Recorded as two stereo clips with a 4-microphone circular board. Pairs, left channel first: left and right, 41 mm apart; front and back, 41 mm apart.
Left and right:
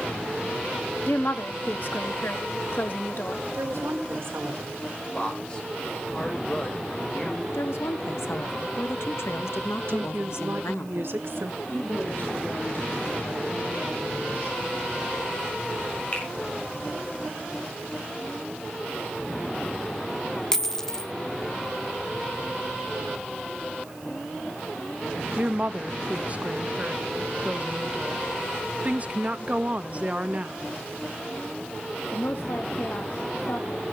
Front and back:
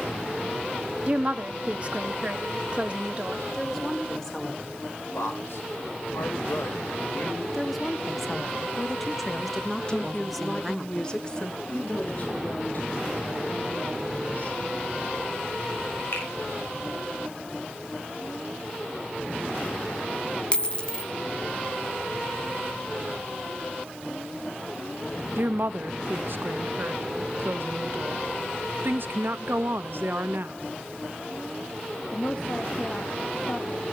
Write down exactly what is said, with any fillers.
Your mother, he exclaimed, closing the door. There was one place, however. Box. There was one place, however, where the two trails did not take you the same route. Music, so Dear mother, he exclaimed, closing the door. Things cannot go on as they are now. The most I cannot.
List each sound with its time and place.
1.1 s a woman speaking: 120° left, 2 m
3.5 s a woman speaking: 80° right, 4.5 m
4.9 s a man speaking: 20° left, 5 m
7.5 s a woman speaking: 95° left, 1.3 m
9.9 s a woman speaking: 65° right, 2 m
11.7 s a woman speaking: 45° left, 9.5 m
16.1 s a finger snap: 30° left, 7 m
20.5 s a dropped coin: 20° left, 1.1 m
25.4 s a woman speaking: 145° right, 1.1 m
32.1 s a woman speaking: 60° left, 3 m